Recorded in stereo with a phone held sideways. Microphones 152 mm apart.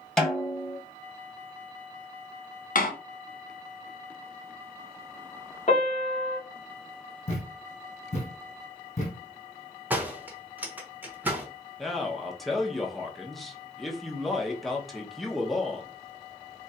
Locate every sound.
0.2 s a snare drum: centre (ahead or behind), 1.6 m
2.8 s a door slam: 60° left (ahead or behind), 0.7 m
5.7 s a piano: 50° left (ahead or behind), 1.2 m
7.3 s a thud: 45° left (ahead or behind), 2 m
9.9 s a door slam: 10° right (ahead or behind), 0.8 m
11.8 s a man speaking: centre (ahead or behind), 0.9 m